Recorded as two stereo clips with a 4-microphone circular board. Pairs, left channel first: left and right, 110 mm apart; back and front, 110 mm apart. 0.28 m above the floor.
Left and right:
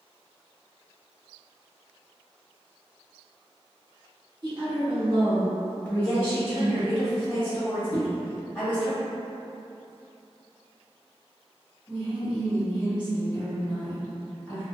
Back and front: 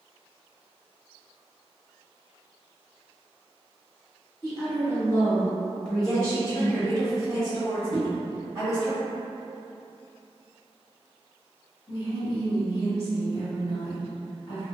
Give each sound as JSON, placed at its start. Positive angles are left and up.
{"t": 4.4, "sound": "a woman speaking", "azimuth_deg": -140, "distance_m": 1.1}
{"t": 6.0, "sound": "a woman speaking", "azimuth_deg": 30, "distance_m": 1.5}
{"t": 7.9, "sound": "a whoosh", "azimuth_deg": 100, "distance_m": 1.0}
{"t": 11.9, "sound": "a woman speaking", "azimuth_deg": 160, "distance_m": 1.7}